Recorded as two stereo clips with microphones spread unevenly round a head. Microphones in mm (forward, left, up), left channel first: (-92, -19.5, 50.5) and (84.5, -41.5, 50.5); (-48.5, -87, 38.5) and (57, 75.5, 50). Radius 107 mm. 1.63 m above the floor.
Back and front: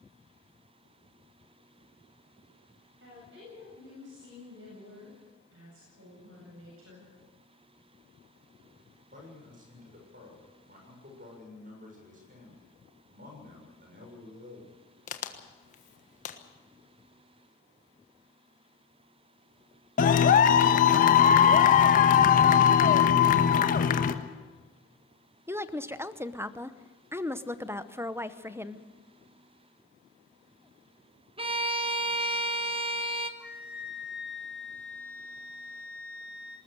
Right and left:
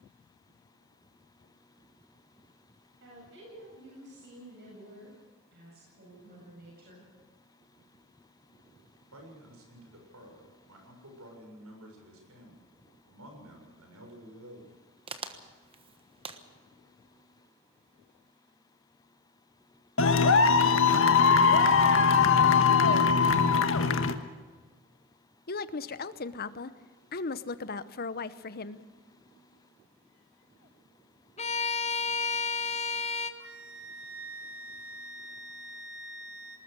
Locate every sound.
3.0 s a woman speaking: 30° left, 8 m; by 7.1 s 10° left, 8.5 m
9.1 s a man speaking: 45° left, 7 m
15.1 s a crack: 120° left, 1.3 m
20.0 s a clap: 145° right, 1.3 m
25.5 s a woman speaking: 80° right, 0.9 m
31.4 s a violin: 65° right, 1.3 m
33.4 s a flute: 80° left, 2.0 m